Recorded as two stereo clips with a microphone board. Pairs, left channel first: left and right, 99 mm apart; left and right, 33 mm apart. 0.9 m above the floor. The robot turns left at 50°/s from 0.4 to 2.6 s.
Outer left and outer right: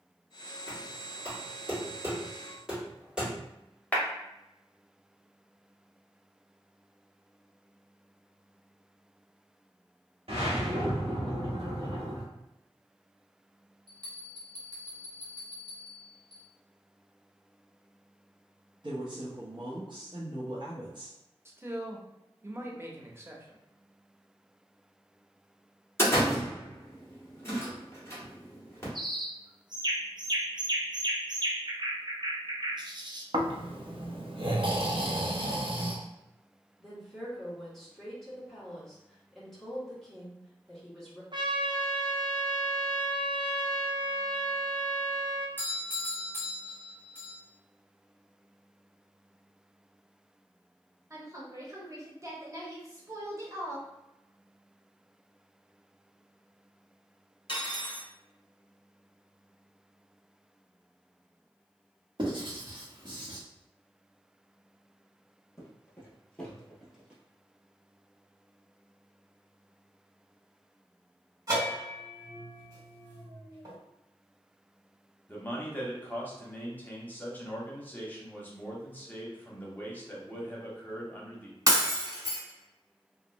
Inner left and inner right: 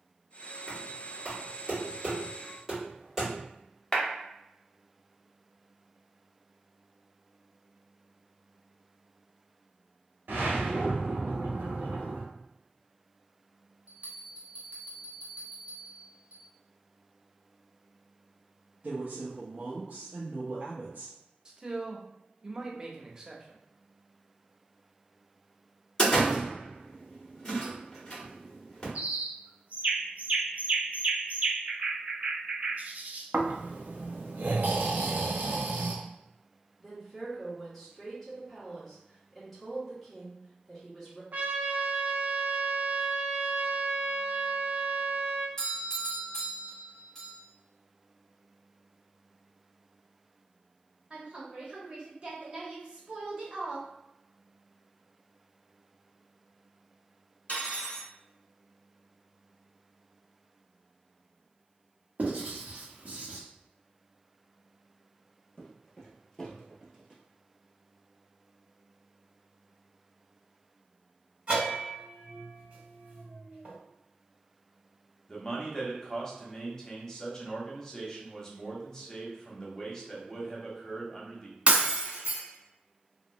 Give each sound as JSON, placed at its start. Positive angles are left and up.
{"t": 0.7, "sound": "knocking", "side_deg": -70, "distance_m": 1.8}
{"t": 3.9, "sound": "a clap", "side_deg": 15, "distance_m": 0.9}
{"t": 10.3, "sound": "a whoosh", "side_deg": -80, "distance_m": 1.2}
{"t": 13.9, "sound": "a bell", "side_deg": -45, "distance_m": 1.5}
{"t": 18.8, "sound": "a woman speaking", "side_deg": -50, "distance_m": 0.8}
{"t": 21.4, "sound": "a man speaking", "side_deg": -25, "distance_m": 0.6}
{"t": 26.0, "sound": "a door slam", "side_deg": 25, "distance_m": 1.5}
{"t": 28.9, "sound": "a bird", "side_deg": -45, "distance_m": 0.6}
{"t": 33.3, "sound": "snoring", "side_deg": -60, "distance_m": 0.6}
{"t": 36.8, "sound": "a woman speaking", "side_deg": 5, "distance_m": 1.7}
{"t": 41.3, "sound": "a trumpet", "side_deg": -50, "distance_m": 0.6}
{"t": 45.6, "sound": "a doorbell", "side_deg": 20, "distance_m": 0.9}
{"t": 51.1, "sound": "a woman speaking", "side_deg": -30, "distance_m": 1.0}
{"t": 57.5, "sound": "cutlery clinking", "side_deg": 55, "distance_m": 1.3}
{"t": 62.2, "sound": "writing", "side_deg": -45, "distance_m": 1.4}
{"t": 65.6, "sound": "footsteps", "side_deg": 30, "distance_m": 1.3}
{"t": 71.5, "sound": "a bell", "side_deg": -40, "distance_m": 1.7}
{"t": 75.3, "sound": "a man speaking", "side_deg": 20, "distance_m": 0.9}
{"t": 81.7, "sound": "breaking glass", "side_deg": -35, "distance_m": 1.3}